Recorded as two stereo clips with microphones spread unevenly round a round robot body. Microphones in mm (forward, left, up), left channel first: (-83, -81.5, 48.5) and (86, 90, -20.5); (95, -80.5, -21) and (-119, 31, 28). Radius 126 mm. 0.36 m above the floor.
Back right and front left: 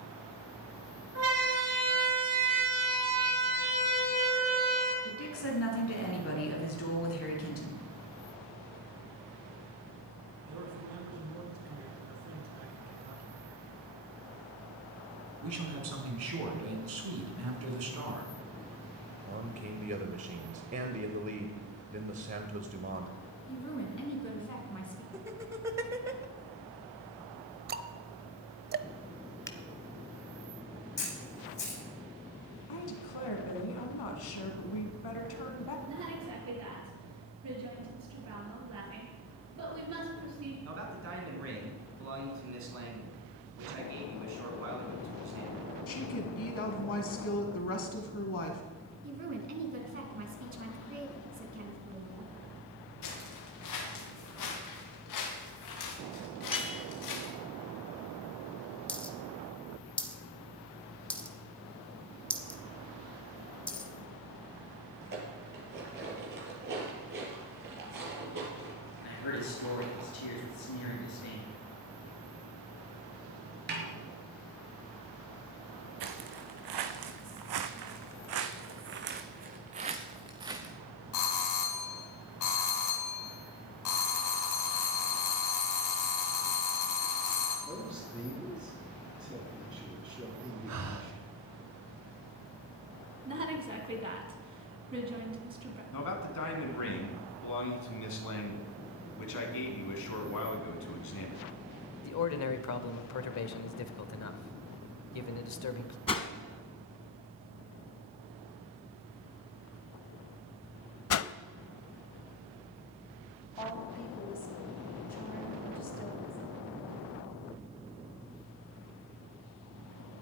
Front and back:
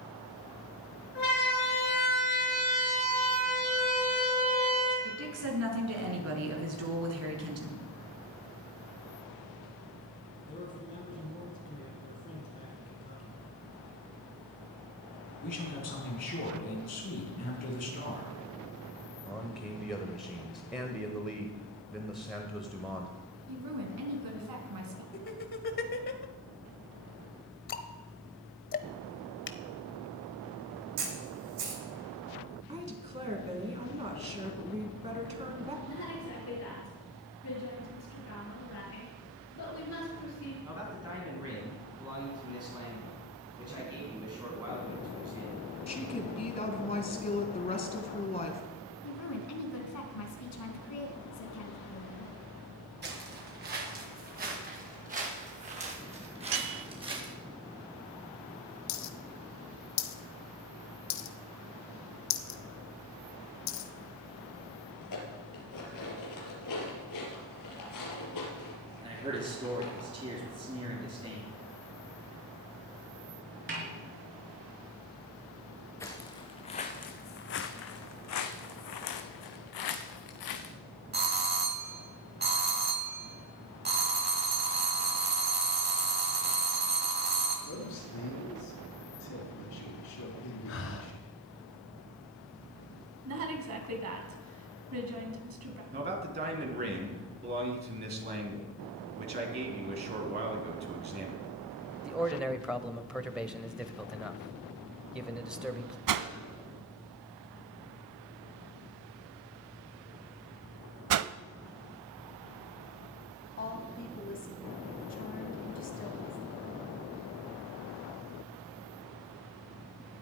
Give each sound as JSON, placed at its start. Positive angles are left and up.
{"t": 1.1, "sound": "a siren", "azimuth_deg": 25, "distance_m": 6.5}
{"t": 5.0, "sound": "a woman speaking", "azimuth_deg": 180, "distance_m": 4.5}
{"t": 10.5, "sound": "a man speaking", "azimuth_deg": 40, "distance_m": 3.5}
{"t": 15.4, "sound": "a man speaking", "azimuth_deg": 25, "distance_m": 4.5}
{"t": 19.2, "sound": "a man speaking", "azimuth_deg": 50, "distance_m": 1.4}
{"t": 23.5, "sound": "a woman speaking", "azimuth_deg": 150, "distance_m": 4.0}
{"t": 25.1, "sound": "laughter", "azimuth_deg": -15, "distance_m": 1.8}
{"t": 27.7, "sound": "ticking", "azimuth_deg": 15, "distance_m": 0.8}
{"t": 29.5, "sound": "a finger snap", "azimuth_deg": -45, "distance_m": 1.0}
{"t": 31.0, "sound": "a camera shutter", "azimuth_deg": 160, "distance_m": 9.5}
{"t": 32.7, "sound": "a woman speaking", "azimuth_deg": -140, "distance_m": 3.5}
{"t": 35.9, "sound": "a woman speaking", "azimuth_deg": 15, "distance_m": 6.5}
{"t": 40.6, "sound": "a man speaking", "azimuth_deg": 75, "distance_m": 4.0}
{"t": 45.9, "sound": "a woman speaking", "azimuth_deg": -90, "distance_m": 3.0}
{"t": 49.0, "sound": "a woman speaking", "azimuth_deg": -5, "distance_m": 3.5}
{"t": 53.0, "sound": "footsteps", "azimuth_deg": -155, "distance_m": 6.5}
{"t": 56.5, "sound": "a bell", "azimuth_deg": 150, "distance_m": 0.9}
{"t": 58.9, "sound": "a dropped coin", "azimuth_deg": -55, "distance_m": 1.3}
{"t": 65.0, "sound": "dishes clattering", "azimuth_deg": -5, "distance_m": 4.5}
{"t": 69.0, "sound": "a man speaking", "azimuth_deg": -140, "distance_m": 5.0}
{"t": 73.7, "sound": "a snare drum", "azimuth_deg": 95, "distance_m": 5.0}
{"t": 76.0, "sound": "footsteps", "azimuth_deg": 55, "distance_m": 1.6}
{"t": 81.1, "sound": "a doorbell", "azimuth_deg": -155, "distance_m": 3.5}
{"t": 87.7, "sound": "a man speaking", "azimuth_deg": -35, "distance_m": 5.0}
{"t": 90.7, "sound": "breathing", "azimuth_deg": 20, "distance_m": 1.5}
{"t": 93.2, "sound": "a woman speaking", "azimuth_deg": 110, "distance_m": 3.0}
{"t": 95.9, "sound": "a man speaking", "azimuth_deg": -150, "distance_m": 3.5}
{"t": 102.0, "sound": "a man speaking", "azimuth_deg": -110, "distance_m": 1.2}
{"t": 106.1, "sound": "a whoosh", "azimuth_deg": 155, "distance_m": 1.0}
{"t": 111.1, "sound": "a whoosh", "azimuth_deg": -175, "distance_m": 0.5}
{"t": 113.6, "sound": "a woman speaking", "azimuth_deg": -70, "distance_m": 2.5}